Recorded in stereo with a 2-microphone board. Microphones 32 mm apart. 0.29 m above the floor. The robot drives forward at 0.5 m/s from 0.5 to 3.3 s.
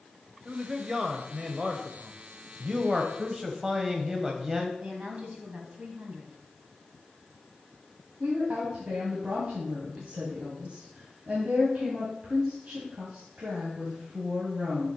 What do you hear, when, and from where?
0.5 s a man speaking: 15° right (ahead or behind), 1.0 m
2.6 s a man speaking: 20° right (ahead or behind), 1.0 m; by 4.7 s 15° right (ahead or behind), 1.1 m
4.8 s a woman speaking: 35° right (ahead or behind), 1.9 m
8.2 s a woman speaking: 45° right (ahead or behind), 1.9 m